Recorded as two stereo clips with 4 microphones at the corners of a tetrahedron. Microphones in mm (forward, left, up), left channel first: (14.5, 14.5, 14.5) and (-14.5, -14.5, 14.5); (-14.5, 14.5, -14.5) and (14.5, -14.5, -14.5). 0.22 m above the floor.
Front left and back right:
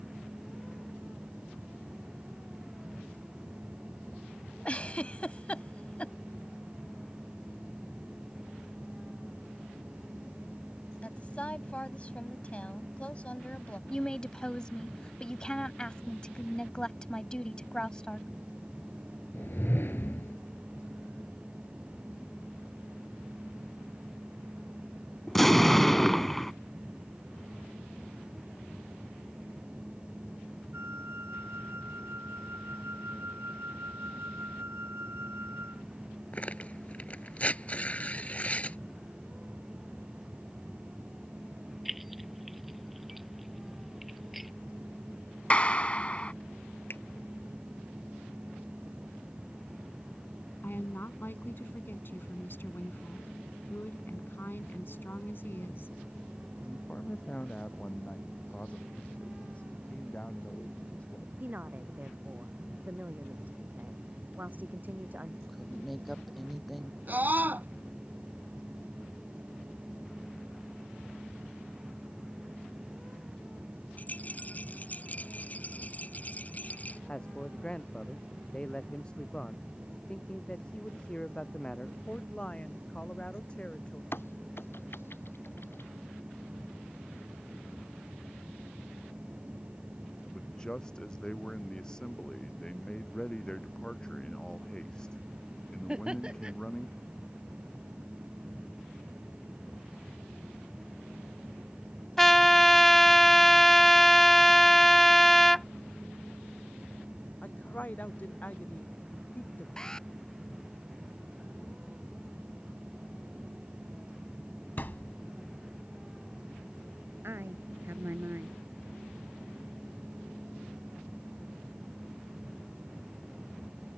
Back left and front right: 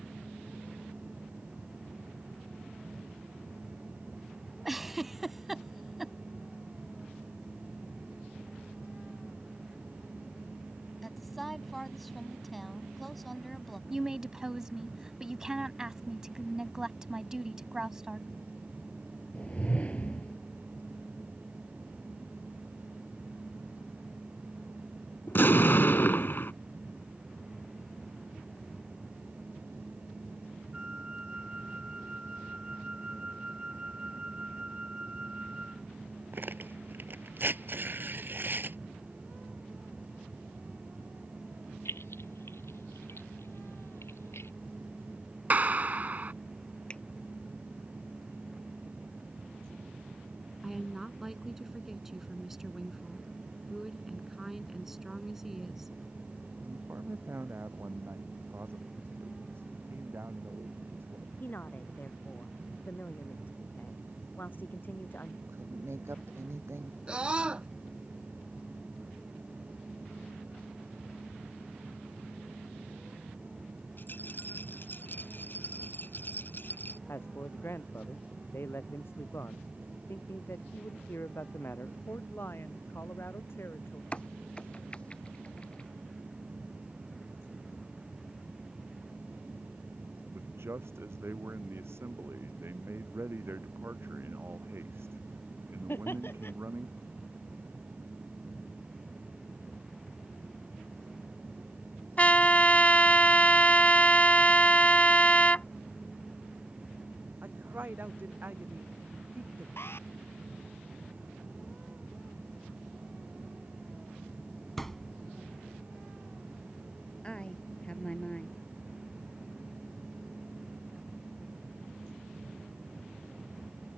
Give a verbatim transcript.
At the side farthest from the town, close under a bluff. You may depose me, but you cannot ask me to neglect my duty to Graustark. Likely to forget you for Mister Wingfold, good and kind and strong as he is. The farmer found out one night the cause of his sleep, came down and old. He nodded, therefore, familiarly with his head, whilst he continued to un- Couldn't make up anything. Ah! As for his grandfather, they let him sleep on, thinking that he would hear about the matter. Fort Lyon, Colorado Territory. But just as they were in the assembly, they made ready their departure in all haste, and the women came running. I cried out in agony. I have my mind.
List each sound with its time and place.
4.7 s a giggle: 35° left
11.0 s a woman speaking: 50° left
13.9 s a woman speaking: 10° left
19.3 s a whoosh: 75° left
25.3 s an explosion: 125° left
30.7 s a flute: 110° right
36.3 s tearing paper: 15° right
41.9 s keys jangling: 135° left
45.5 s a clap: 10° right
46.9 s a finger snap: 70° left
50.6 s a woman speaking: 35° left
56.6 s a man speaking: 15° right
61.4 s a woman speaking: 175° left
65.5 s a woman speaking: 45° right
67.1 s a scream: 105° right
74.0 s a rattle: 95° left
77.1 s a man speaking: 110° left
82.1 s a woman speaking: 110° left
84.1 s a crack: 70° left
90.3 s a man speaking: 30° right
95.9 s laughter: 155° left
102.2 s a trumpet: 125° left
107.4 s a woman speaking: 5° right
109.8 s an alarm: 115° left
114.8 s a thud: 55° left
117.2 s a woman speaking: 160° right